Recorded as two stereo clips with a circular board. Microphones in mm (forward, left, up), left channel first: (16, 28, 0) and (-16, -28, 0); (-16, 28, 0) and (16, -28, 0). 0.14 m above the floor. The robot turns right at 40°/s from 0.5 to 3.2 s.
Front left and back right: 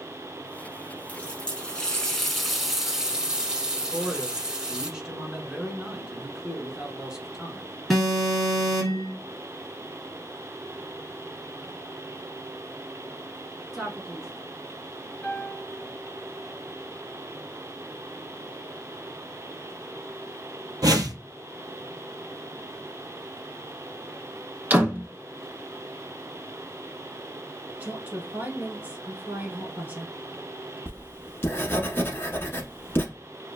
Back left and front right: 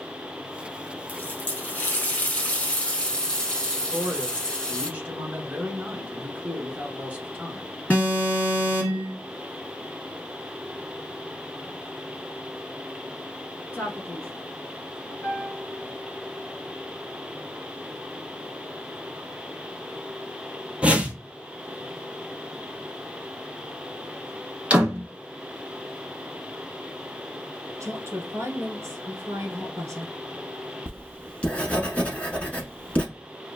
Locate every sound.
1.1 s a running tap: 95° left, 0.8 m; by 4.9 s 175° left, 0.8 m
3.9 s a man speaking: 60° right, 1.1 m
7.9 s an alarm: 140° left, 2.0 m
13.7 s a man speaking: 150° left, 1.1 m
15.2 s a piano: 110° left, 1.8 m
20.8 s a whoosh: 130° right, 0.7 m
24.7 s a door slam: 105° right, 0.8 m
27.8 s a woman speaking: 70° right, 1.5 m
30.9 s writing: 65° left, 0.9 m